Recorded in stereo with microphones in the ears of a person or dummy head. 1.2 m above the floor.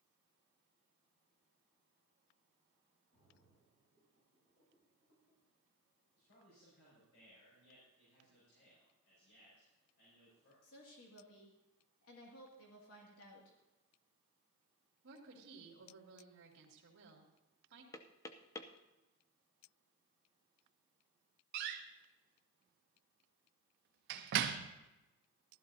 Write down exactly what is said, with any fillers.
It's probably some kind of a bear, and yet it has no tail, as yet, and no fur. So she will be, and I hope they will find it out. Nor could he, overruling her against her will, find...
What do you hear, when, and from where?
3.1 s a splash: 65° left (ahead or behind), 7.5 m
6.2 s a man speaking: 85° left, 6 m
10.6 s a woman speaking: 75° left (ahead or behind), 2 m
15.0 s a woman speaking: 75° right (ahead or behind), 2.5 m
17.9 s knocking: 15° left (ahead or behind), 0.6 m
21.5 s a door slam: 50° right (ahead or behind), 0.8 m